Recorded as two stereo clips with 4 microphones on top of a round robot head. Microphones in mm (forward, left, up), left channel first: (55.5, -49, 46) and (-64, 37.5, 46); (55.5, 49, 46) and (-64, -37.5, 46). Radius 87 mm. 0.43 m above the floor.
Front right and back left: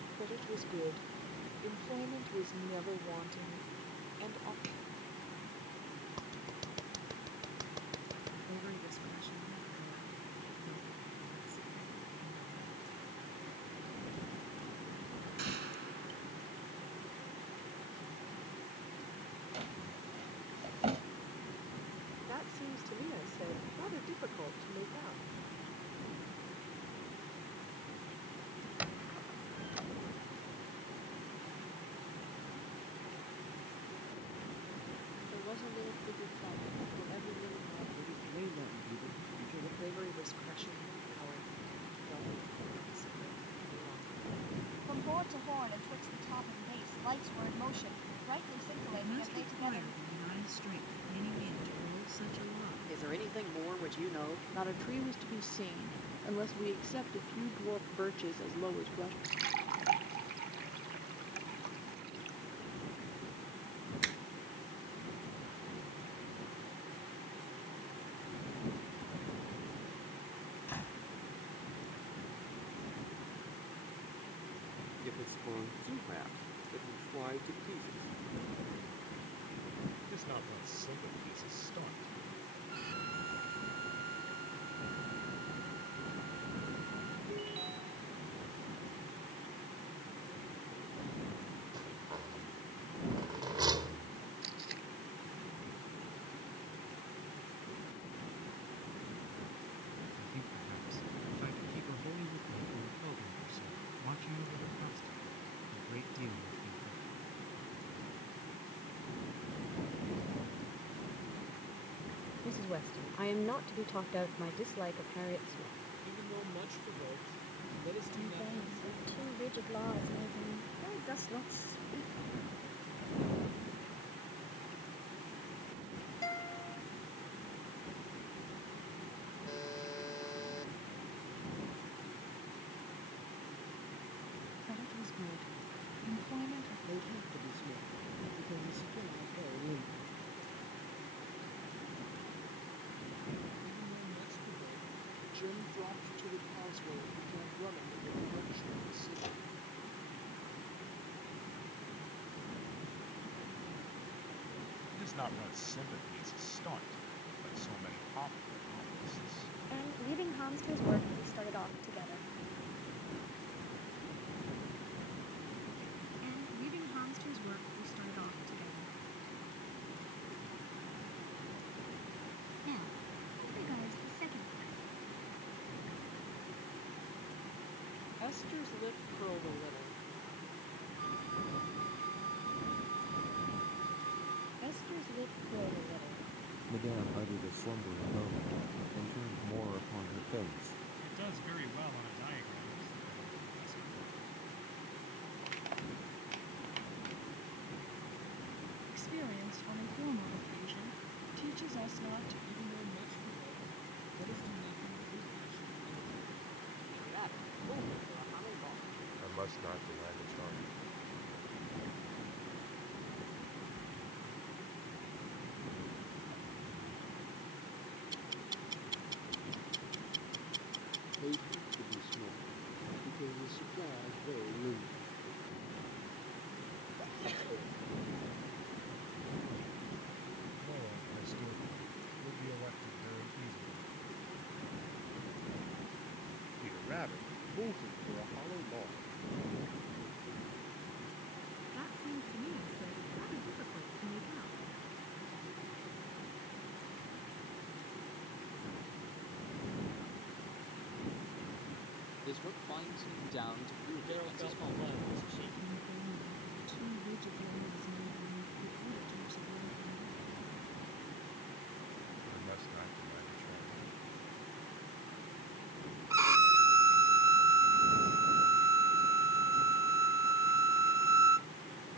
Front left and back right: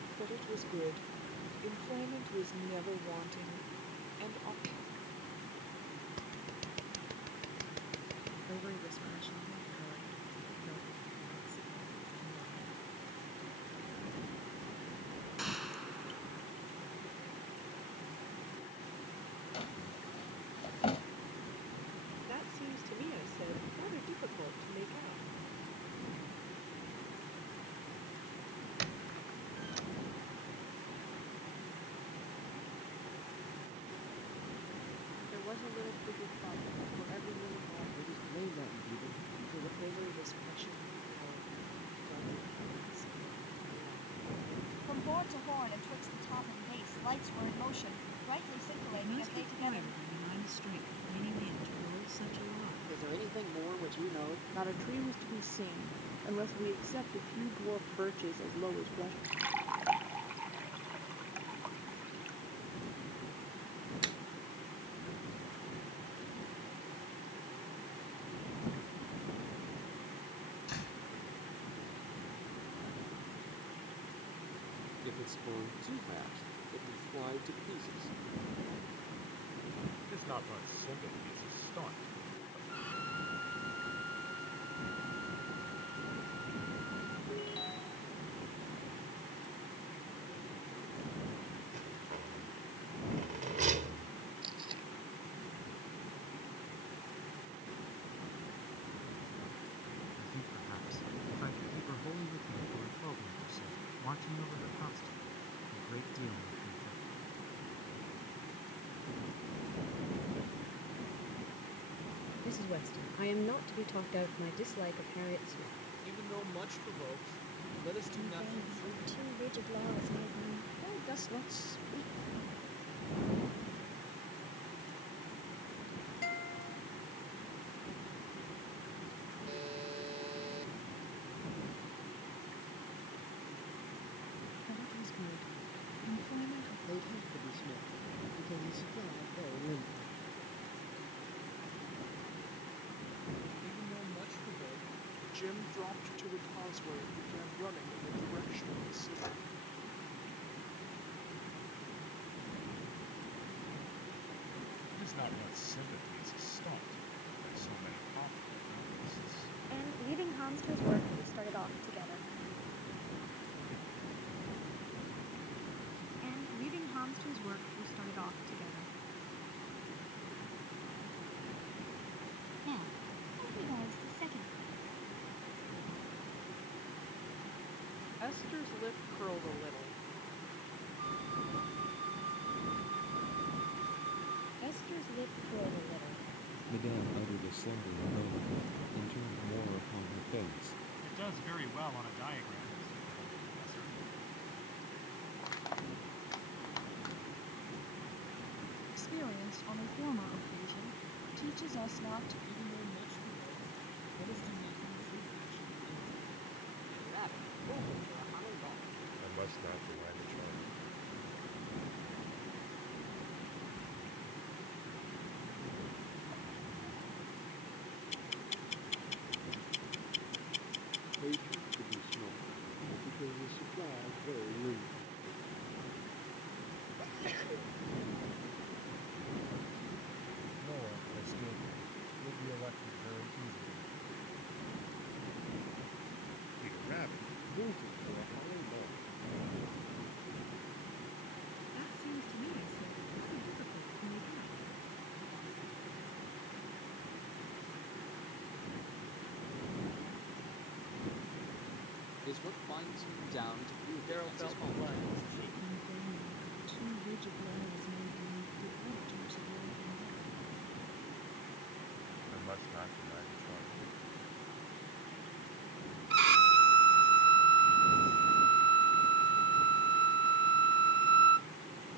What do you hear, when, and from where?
0.2 s a woman speaking: 175° right
4.6 s chopping: 175° right
6.2 s a clap: 155° right
8.5 s a woman speaking: 120° left
15.4 s a gunshot: 130° left
19.5 s a drawer: 90° left
22.3 s a woman speaking: 155° right
28.8 s a squeak: 135° right
35.3 s a woman speaking: 35° right
38.0 s a man speaking: 100° left
39.8 s a woman speaking: 130° right
44.9 s a woman speaking: 85° left
48.9 s a woman speaking: 175° left
52.9 s a man speaking: 130° right
54.5 s a woman speaking: 105° right
59.2 s a splash: 140° left
64.0 s breaking glass: 160° left
70.7 s a door slam: 40° left
75.0 s a man speaking: 150° right
80.0 s a man speaking: 140° left
82.7 s a violin: 115° left
87.3 s a ringtone: 95° left
91.7 s a rattle: 160° right
94.4 s tape being pulled: 160° left
100.2 s a man speaking: 105° left
112.5 s a woman speaking: 45° left
116.0 s a man speaking: 125° left
118.1 s a woman speaking: 115° right
120.8 s a woman speaking: 25° left
126.2 s a guitar: 30° left
129.5 s a buzzer: 100° right
134.7 s a woman speaking: 60° left
136.9 s a man speaking: 100° left
143.6 s a man speaking: 130° left
145.3 s a woman speaking: 130° left
149.1 s a microwave: 30° right
154.9 s a man speaking: 50° left
159.7 s a woman speaking: 90° right
166.2 s a woman speaking: 135° left
172.7 s a woman speaking: 165° left
178.2 s a woman speaking: 40° right
181.0 s a flute: 165° left
184.6 s a woman speaking: 90° left
186.7 s a man speaking: 70° left
191.0 s a man speaking: 120° left
195.4 s crushing: 105° left
198.9 s a woman speaking: 105° left
202.5 s a man speaking: 85° left
206.9 s a man speaking: straight behind
209.2 s a man speaking: 155° right
213.7 s a splash: 155° left
218.1 s ticking: 80° left
221.2 s a man speaking: 35° right
227.0 s a sneeze: 170° right
230.6 s a man speaking: 145° left
236.6 s a man speaking: 60° left
241.7 s a woman speaking: 65° left
252.2 s a man speaking: 5° right
254.1 s a man speaking: 105° left
255.5 s a woman speaking: 165° left
262.3 s a man speaking: 145° left
266.1 s a violin: 145° right